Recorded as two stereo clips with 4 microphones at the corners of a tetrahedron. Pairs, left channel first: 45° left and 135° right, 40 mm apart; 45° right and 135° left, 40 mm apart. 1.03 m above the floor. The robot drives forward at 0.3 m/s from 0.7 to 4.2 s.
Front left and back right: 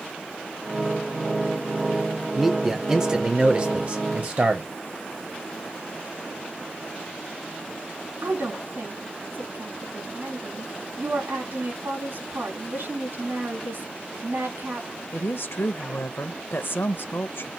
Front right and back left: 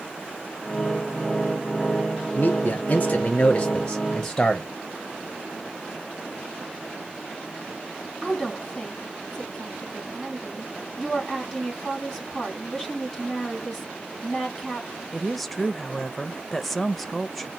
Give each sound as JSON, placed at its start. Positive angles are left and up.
{"t": 2.4, "sound": "a man speaking", "azimuth_deg": -55, "distance_m": 0.7}
{"t": 8.2, "sound": "a woman speaking", "azimuth_deg": -135, "distance_m": 3.5}
{"t": 15.1, "sound": "a woman speaking", "azimuth_deg": 40, "distance_m": 0.5}